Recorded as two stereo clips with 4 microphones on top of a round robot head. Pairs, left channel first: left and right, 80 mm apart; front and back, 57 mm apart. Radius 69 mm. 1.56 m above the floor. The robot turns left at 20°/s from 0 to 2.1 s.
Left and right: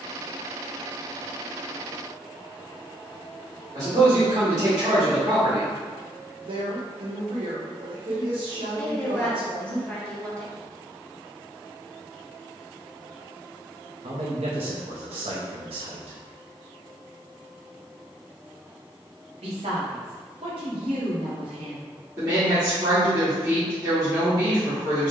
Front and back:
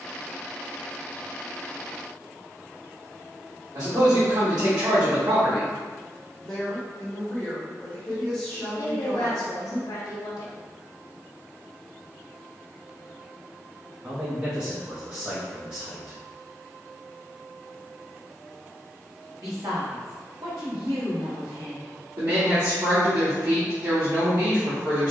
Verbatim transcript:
I suppose you've come to take charge of the property. There, in the rear, a hideous shadowy Maybe the rascal isn't frankly wanting. How magnificent was the sight from this height. Besides, what do you know of him? The man had spragged to their feet. There was no need for further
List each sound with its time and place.
3.8 s a man speaking: 150° right, 1.6 m
6.4 s a woman speaking: 80° right, 1.0 m
8.8 s a woman speaking: 15° left, 1.0 m
14.0 s a man speaking: 105° right, 0.5 m
19.4 s a woman speaking: 125° right, 0.8 m
22.2 s a woman speaking: 150° right, 1.3 m